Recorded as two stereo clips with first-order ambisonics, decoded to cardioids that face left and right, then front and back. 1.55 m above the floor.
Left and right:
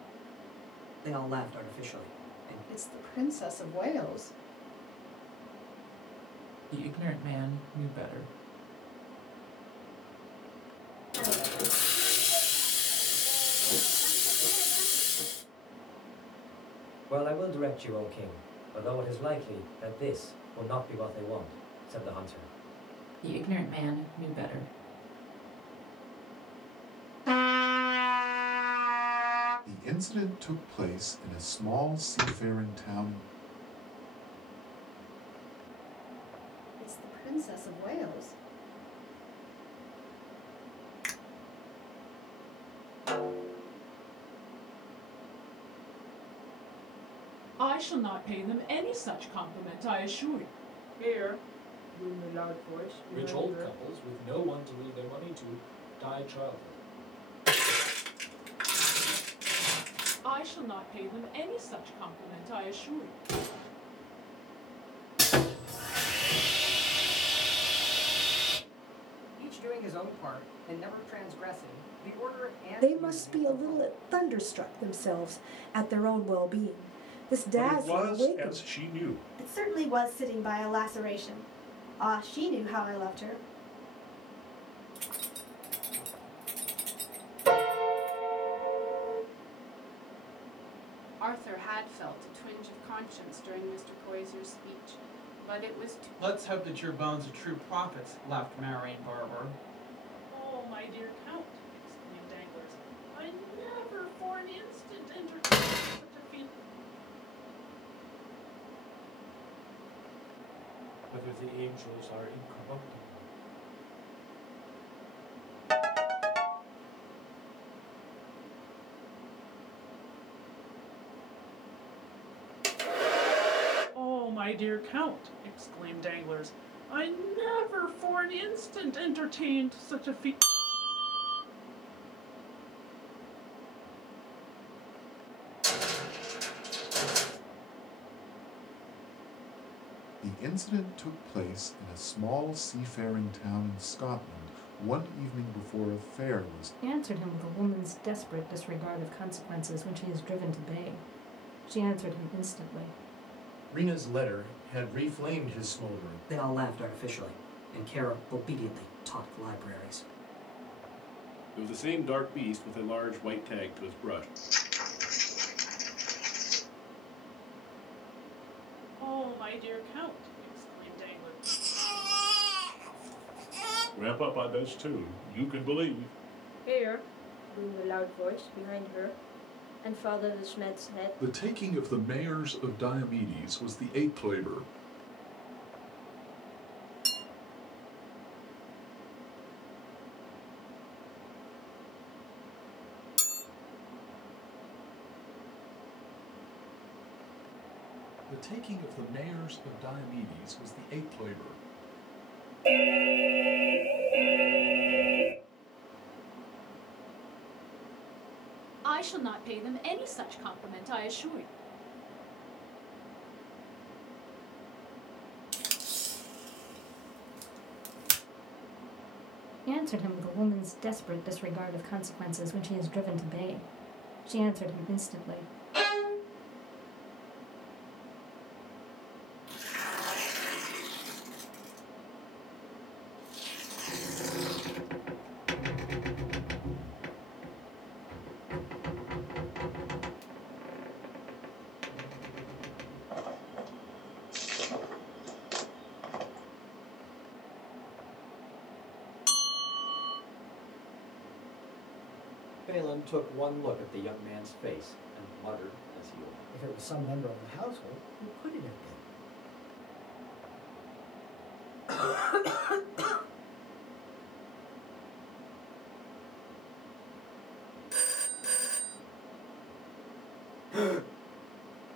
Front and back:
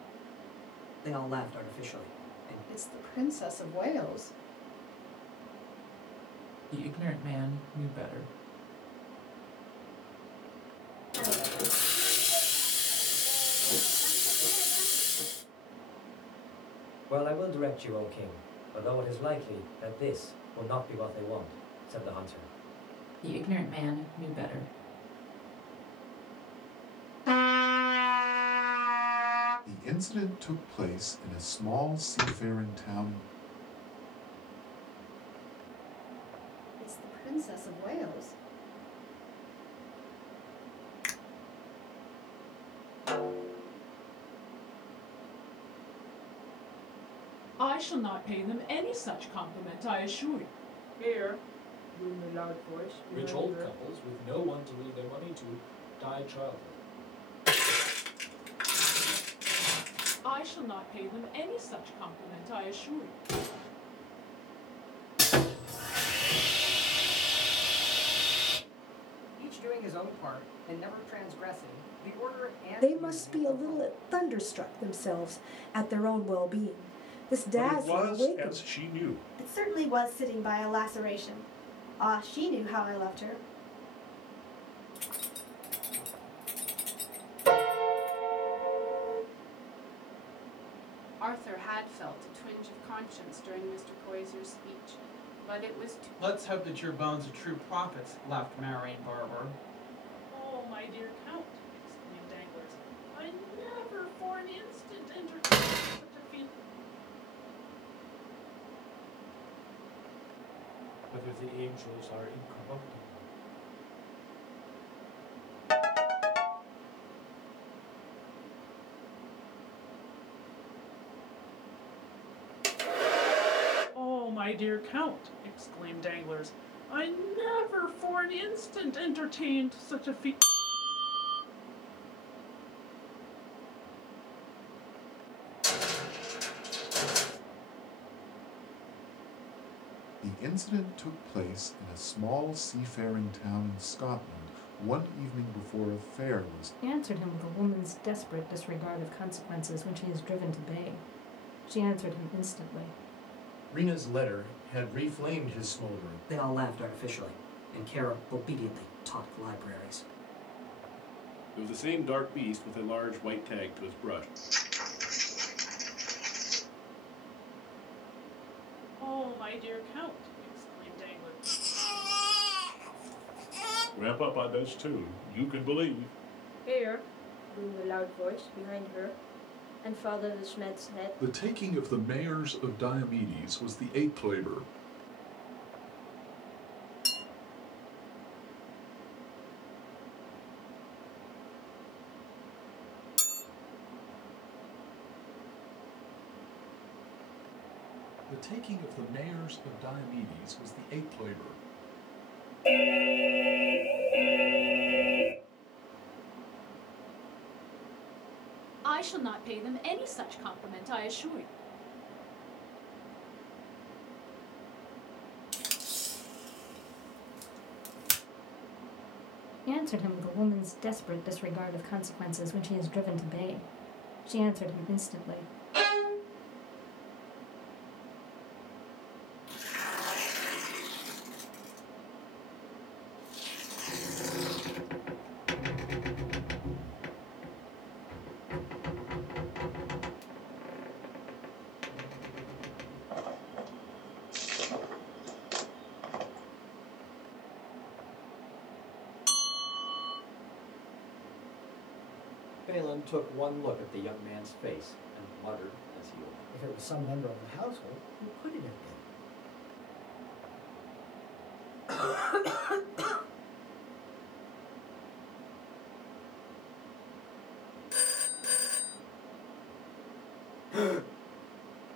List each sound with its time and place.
1.0 s a man speaking: 70° right, 1.5 m
2.7 s a woman speaking: 20° left, 1.0 m
6.7 s a woman speaking: 100° right, 0.9 m
11.1 s a hiss: 50° left, 0.6 m
17.1 s a man speaking: 5° left, 1.1 m
23.2 s a woman speaking: 65° right, 1.1 m
27.3 s a trumpet: 10° right, 2.0 m
29.6 s a man speaking: 45° right, 1.3 m
32.2 s snoring: 55° right, 1.3 m
36.8 s a woman speaking: 70° left, 0.9 m
41.0 s a finger snap: straight ahead, 0.5 m
43.1 s a snare drum: 70° right, 1.7 m
47.6 s a woman speaking: 60° right, 0.7 m
51.0 s a woman speaking: 130° right, 0.8 m
53.1 s a man speaking: 50° right, 1.6 m
57.5 s crushing: 40° right, 1.6 m
60.2 s a woman speaking: 35° right, 1.1 m
63.2 s an explosion: 70° right, 1.1 m
65.2 s sawing: 30° right, 1.5 m
69.4 s a man speaking: 10° left, 1.2 m
72.8 s a woman speaking: 75° right, 0.6 m
77.6 s a man speaking: 5° right, 0.9 m
79.4 s a woman speaking: 10° right, 1.8 m
85.0 s keys jangling: 60° right, 0.5 m
87.5 s a piano: 140° right, 0.8 m
91.2 s a woman speaking: 95° right, 1.0 m
96.2 s a woman speaking: 65° right, 1.5 m
100.3 s a woman speaking: 50° right, 1.6 m
105.4 s a door slam: 170° left, 0.5 m
111.1 s a man speaking: 55° right, 1.7 m
115.7 s a ringtone: 20° right, 0.7 m
122.6 s a hair dryer: 140° right, 0.6 m
124.0 s a woman speaking: 55° right, 0.6 m
130.4 s a bell: 40° right, 0.8 m
135.6 s a cupboard door: 50° right, 1.8 m
140.2 s a man speaking: 35° left, 0.6 m
146.8 s a woman speaking: 35° right, 0.7 m
153.7 s a man speaking: 45° right, 1.5 m
156.3 s a man speaking: 10° right, 1.9 m
161.6 s a man speaking: 25° left, 0.7 m
164.4 s scissors: 95° left, 0.6 m
169.0 s a woman speaking: 95° right, 0.8 m
171.4 s a baby crying: 55° right, 0.7 m
174.0 s a man speaking: 30° right, 0.8 m
176.7 s a woman speaking: 70° left, 0.6 m
181.2 s a man speaking: 150° right, 0.5 m
187.1 s a bell: 80° right, 0.6 m
193.2 s a chime: 40° left, 1.3 m
198.3 s a man speaking: 160° right, 0.9 m
202.7 s an alarm: 65° right, 0.5 m
208.8 s a woman speaking: 130° right, 0.6 m
215.5 s tape being pulled: 105° right, 0.6 m
219.7 s a woman speaking: 30° right, 0.6 m
225.7 s a violin: 175° right, 0.7 m
229.5 s tearing paper: 15° right, 2 m
233.8 s a squeak: 30° right, 2 m
240.2 s a squeak: 60° right, 0.8 m
243.1 s a splash: 150° right, 0.9 m
249.3 s a bell: 50° left, 1.2 m
252.7 s a man speaking: 25° right, 1.0 m
256.5 s a man speaking: 10° left, 1.1 m
261.9 s a cough: 75° left, 1.0 m
267.9 s a phone ringing: 15° right, 1.5 m
270.7 s a gasp: 5° right, 1.5 m